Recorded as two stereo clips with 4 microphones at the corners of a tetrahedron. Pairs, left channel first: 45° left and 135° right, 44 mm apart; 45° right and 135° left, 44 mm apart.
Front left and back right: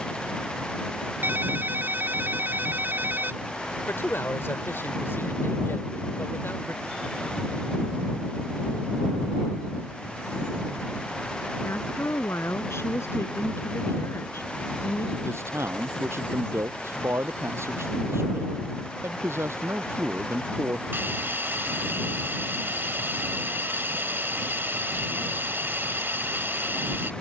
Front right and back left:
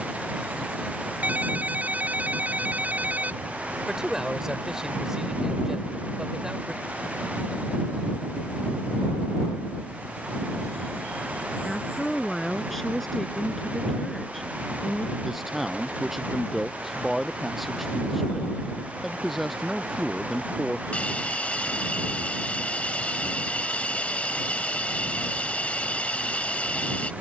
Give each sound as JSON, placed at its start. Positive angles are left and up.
{"t": 1.2, "sound": "a ringtone", "azimuth_deg": -175}
{"t": 3.9, "sound": "a man speaking", "azimuth_deg": 60}
{"t": 11.6, "sound": "a woman speaking", "azimuth_deg": 40}
{"t": 15.2, "sound": "a man speaking", "azimuth_deg": -140}
{"t": 20.9, "sound": "a hiss", "azimuth_deg": -100}